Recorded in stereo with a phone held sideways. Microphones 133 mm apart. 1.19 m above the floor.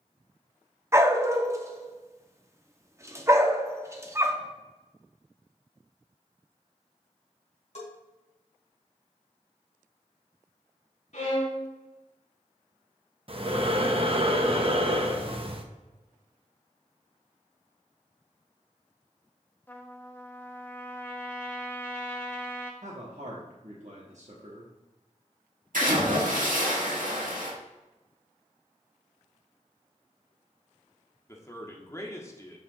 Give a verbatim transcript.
Have a heart, replied the sufferer. The third and greatest did,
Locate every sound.
0.9 s a dog barking: 20° right (ahead or behind), 0.7 m
7.8 s a bell: 55° left (ahead or behind), 2.5 m
11.1 s a violin: 65° left (ahead or behind), 3 m
13.3 s breathing: 45° right (ahead or behind), 0.8 m
19.7 s a trumpet: 15° left (ahead or behind), 0.8 m
22.8 s a man speaking: 60° right (ahead or behind), 1.2 m
25.7 s a splash: 85° right, 1.8 m
31.3 s a man speaking: 20° left (ahead or behind), 1.3 m